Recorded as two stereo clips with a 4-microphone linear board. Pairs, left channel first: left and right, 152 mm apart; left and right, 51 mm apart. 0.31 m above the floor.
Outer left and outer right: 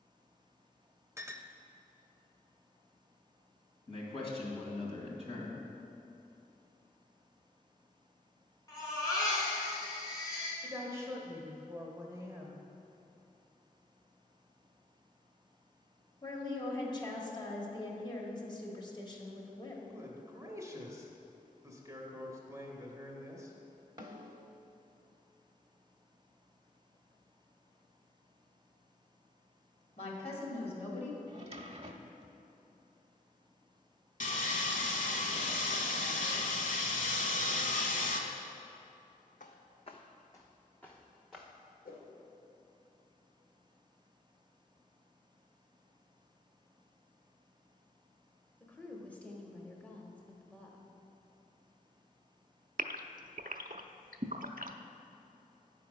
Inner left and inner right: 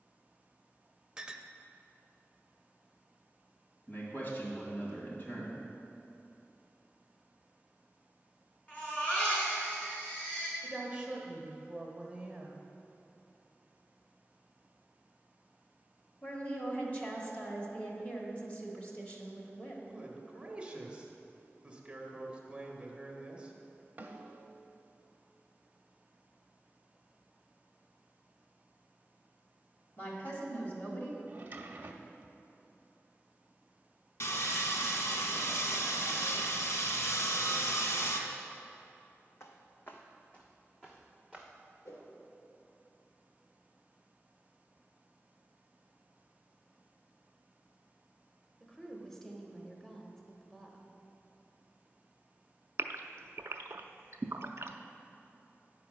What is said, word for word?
And they questioned one another in turn. He died shortly before one a.m. Where Leo had chastised the adherents of superstition with whip. Good gracious! The Scarecrow exclaimed at hearing this. My cousin knows nobody... The crew was standing by their guns at the bow.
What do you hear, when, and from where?
1.2 s a clink: 15° right (ahead or behind), 0.5 m
3.9 s a man speaking: 40° left (ahead or behind), 2.5 m
8.7 s a baby crying: 25° left (ahead or behind), 2.5 m
10.6 s a woman speaking: 20° right (ahead or behind), 1.3 m
16.2 s a woman speaking: 30° left (ahead or behind), 1.5 m
19.9 s a man speaking: 20° right (ahead or behind), 1.1 m
24.0 s a snare drum: 30° right (ahead or behind), 1.0 m
30.0 s a woman speaking: 45° left (ahead or behind), 1.9 m
31.3 s a drawer: 40° right (ahead or behind), 0.8 m
34.2 s sawing: 60° left (ahead or behind), 0.9 m
39.4 s footsteps: 60° left (ahead or behind), 0.9 m; by 41.5 s centre (ahead or behind), 1.6 m
41.9 s a whoosh: 80° left, 2.5 m
48.6 s a woman speaking: 10° left (ahead or behind), 0.9 m
52.8 s a gasp: 65° right (ahead or behind), 0.5 m